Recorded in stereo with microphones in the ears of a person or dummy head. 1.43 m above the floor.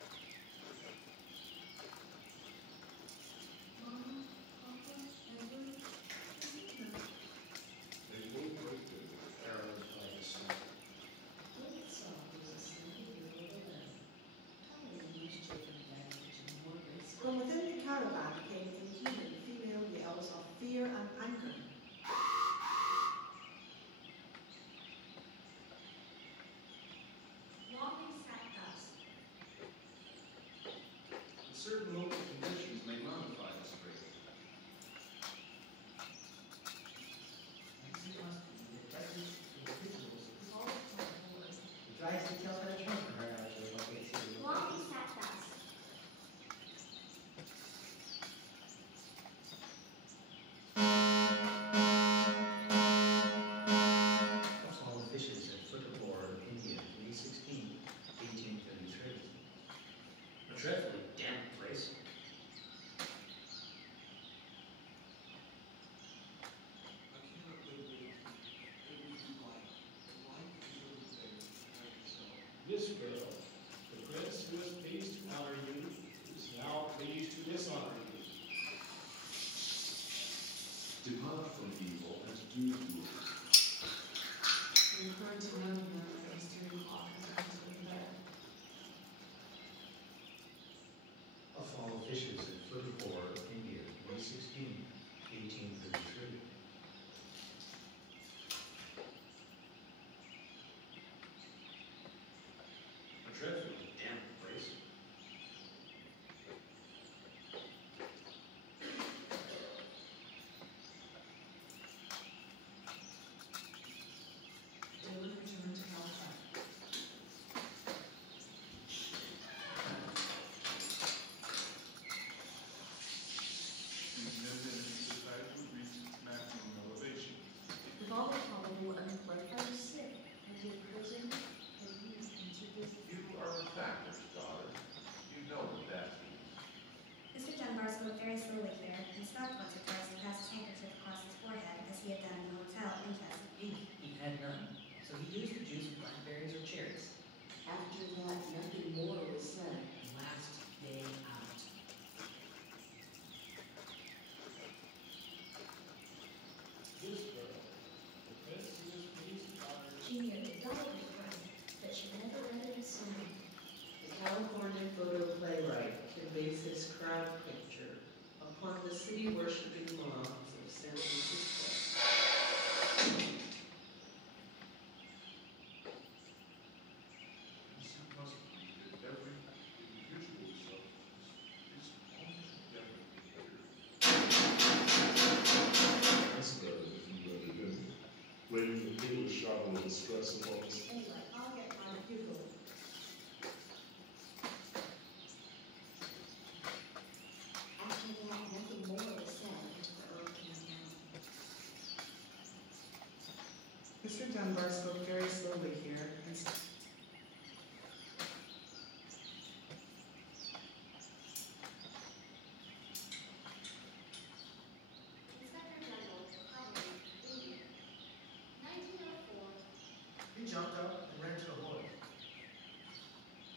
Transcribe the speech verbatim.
From within the caravan came inhuman female yells of fear and anger. Walking sat thus. Certain local conditions may modify this breed. The driest details by the transfer hard actually what we see. Walking sat thus. Dreadfully damp place. I cannot live with everything life. Life is over there, like yourself. This girl, the prince who is pleased to honor you, is now pleased to dishonor you. Depart from evil and do good. We refer to none of them as to walk and to the bed. A fall of fishes at Foot of War, India, May sixteenth, eighteen thirty-three. A dreadfully damp place. Dylan returned to Calcutta. The ball of probable and left by the sick, and the prison and youth into this. You are a factor's daughter. You know what that means. Mister Dunbar spoke very slowly here, and stopped once or twice to pass his handkerchief across his forehead, as he had done in the hotel in Chelsea. He, he had none, so he used the juice of blackberries or cherries. After that, nothing more was said. Last day out. This girl, the prince who is pleased to honor you. She nearly died with fright, but she never let it aside. The California photo playwright conveys his crowd picture upon the city-worshipping lawns of San Francisco. This must be that every individual self is altogether here. Waiting for people to shovel with the stress of all this. Anyway, I'll get my Google. After that, nothing more was said until the earl came down. Mister Dunbar spoke very slowly here, and he jumped up and ran to the boy.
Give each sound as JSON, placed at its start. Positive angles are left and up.
{"t": 3.8, "sound": "a woman speaking", "side_deg": 10, "distance_m": 1.1}
{"t": 5.9, "sound": "crushing", "side_deg": -40, "distance_m": 1.2}
{"t": 8.1, "sound": "a man speaking", "side_deg": -20, "distance_m": 1.4}
{"t": 9.4, "sound": "a man speaking", "side_deg": -25, "distance_m": 1.0}
{"t": 11.6, "sound": "a woman speaking", "side_deg": -50, "distance_m": 0.7}
{"t": 17.2, "sound": "a woman speaking", "side_deg": -70, "distance_m": 0.8}
{"t": 22.0, "sound": "an alarm", "side_deg": -10, "distance_m": 0.7}
{"t": 27.7, "sound": "a woman speaking", "side_deg": -55, "distance_m": 1.0}
{"t": 31.4, "sound": "a man speaking", "side_deg": -5, "distance_m": 1.5}
{"t": 37.8, "sound": "a man speaking", "side_deg": -15, "distance_m": 1.8}
{"t": 40.4, "sound": "a woman speaking", "side_deg": 70, "distance_m": 0.7}
{"t": 41.9, "sound": "a man speaking", "side_deg": 20, "distance_m": 1.0}
{"t": 44.4, "sound": "a woman speaking", "side_deg": 0, "distance_m": 0.6}
{"t": 50.8, "sound": "a fire alarm", "side_deg": -10, "distance_m": 0.8}
{"t": 54.6, "sound": "a man speaking", "side_deg": -75, "distance_m": 0.9}
{"t": 60.5, "sound": "a man speaking", "side_deg": -75, "distance_m": 1.1}
{"t": 67.1, "sound": "a man speaking", "side_deg": 35, "distance_m": 1.4}
{"t": 72.6, "sound": "a man speaking", "side_deg": -45, "distance_m": 0.9}
{"t": 78.5, "sound": "a running tap", "side_deg": -10, "distance_m": 1.7}
{"t": 81.0, "sound": "a man speaking", "side_deg": -35, "distance_m": 0.9}
{"t": 82.9, "sound": "chewing", "side_deg": 45, "distance_m": 1.0}
{"t": 84.9, "sound": "a woman speaking", "side_deg": -45, "distance_m": 0.7}
{"t": 91.5, "sound": "a man speaking", "side_deg": -10, "distance_m": 1.5}
{"t": 97.2, "sound": "sawing", "side_deg": 40, "distance_m": 0.6}
{"t": 103.2, "sound": "a man speaking", "side_deg": 5, "distance_m": 1.2}
{"t": 108.8, "sound": "a cough", "side_deg": 10, "distance_m": 1.6}
{"t": 115.0, "sound": "a woman speaking", "side_deg": 25, "distance_m": 1.1}
{"t": 116.9, "sound": "writing", "side_deg": -10, "distance_m": 1.4}
{"t": 119.4, "sound": "a squeak", "side_deg": 65, "distance_m": 0.6}
{"t": 122.0, "sound": "a running tap", "side_deg": -25, "distance_m": 1.4}
{"t": 124.2, "sound": "a man speaking", "side_deg": -75, "distance_m": 0.7}
{"t": 128.0, "sound": "a woman speaking", "side_deg": -85, "distance_m": 0.6}
{"t": 129.5, "sound": "a woman speaking", "side_deg": -75, "distance_m": 0.6}
{"t": 133.0, "sound": "a man speaking", "side_deg": 20, "distance_m": 1.3}
{"t": 137.3, "sound": "a woman speaking", "side_deg": 60, "distance_m": 0.7}
{"t": 143.6, "sound": "a man speaking", "side_deg": -5, "distance_m": 1.3}
{"t": 147.7, "sound": "a woman speaking", "side_deg": -60, "distance_m": 0.6}
{"t": 150.0, "sound": "a man speaking", "side_deg": -70, "distance_m": 1.1}
{"t": 157.0, "sound": "a man speaking", "side_deg": 40, "distance_m": 1.3}
{"t": 160.0, "sound": "a woman speaking", "side_deg": -65, "distance_m": 0.9}
{"t": 164.0, "sound": "a woman speaking", "side_deg": 25, "distance_m": 1.4}
{"t": 171.0, "sound": "a pop", "side_deg": 0, "distance_m": 0.5}
{"t": 177.6, "sound": "a man speaking", "side_deg": 30, "distance_m": 1.4}
{"t": 184.0, "sound": "a gunshot", "side_deg": 0, "distance_m": 1.6}
{"t": 186.3, "sound": "a man speaking", "side_deg": 20, "distance_m": 1.5}
{"t": 190.9, "sound": "a woman speaking", "side_deg": -55, "distance_m": 0.8}
{"t": 197.8, "sound": "a woman speaking", "side_deg": 30, "distance_m": 0.5}
{"t": 204.0, "sound": "a woman speaking", "side_deg": 45, "distance_m": 0.8}
{"t": 206.5, "sound": "scissors", "side_deg": 35, "distance_m": 0.7}
{"t": 213.1, "sound": "chewing", "side_deg": 25, "distance_m": 1.2}
{"t": 215.3, "sound": "a woman speaking", "side_deg": -75, "distance_m": 0.9}
{"t": 220.3, "sound": "a man speaking", "side_deg": -70, "distance_m": 1.0}